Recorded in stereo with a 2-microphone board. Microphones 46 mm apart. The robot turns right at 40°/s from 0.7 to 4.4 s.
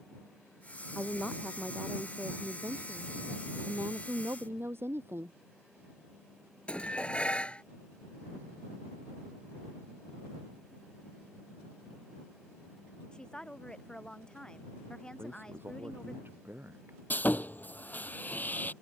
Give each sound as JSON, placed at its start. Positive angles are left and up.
{"t": 0.9, "sound": "a woman speaking", "azimuth_deg": 165}
{"t": 6.7, "sound": "dishes clattering", "side_deg": 25}
{"t": 13.1, "sound": "a woman speaking", "side_deg": 15}
{"t": 15.2, "sound": "a man speaking", "side_deg": -50}
{"t": 17.1, "sound": "sawing", "side_deg": 40}